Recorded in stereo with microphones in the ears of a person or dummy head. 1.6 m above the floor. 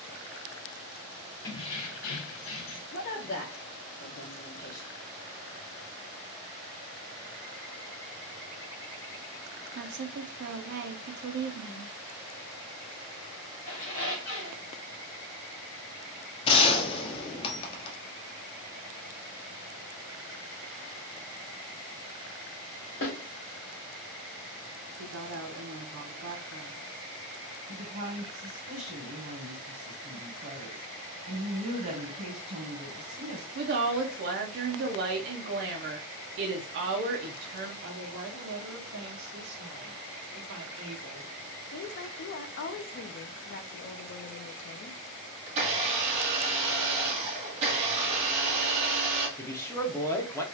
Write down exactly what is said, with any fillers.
What are that? How simple to throw away, but to leave them. Behind suspicion behind the disappointing credit, and he knew that in case Tony was dismissed. With all its laughter and delight and glamour, it is our eternal. On the right letter of thanks this time, if I'm able. Please don't do it. Always able, snapped the older lady irritated. To be sure, boy. What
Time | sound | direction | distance
1.4 | keys jangling | 15° left (ahead or behind) | 0.5 m
2.9 | a woman speaking | 65° left (ahead or behind) | 1.9 m
9.8 | a woman speaking | 55° right (ahead or behind) | 0.5 m
13.7 | a squeak | 25° left (ahead or behind) | 1.7 m
16.4 | a gunshot | 30° left (ahead or behind) | 0.8 m
23.0 | a snare drum | 55° left (ahead or behind) | 2 m
25.0 | a woman speaking | 65° right (ahead or behind) | 0.9 m
27.7 | a woman speaking | 40° right (ahead or behind) | 0.9 m
33.5 | a woman speaking | 45° right (ahead or behind) | 0.6 m
37.8 | a woman speaking | 65° right (ahead or behind) | 1.1 m
41.7 | a woman speaking | 50° left (ahead or behind) | 0.6 m
45.5 | a blender | 35° right (ahead or behind) | 1.5 m
49.4 | a man speaking | 10° left (ahead or behind) | 0.6 m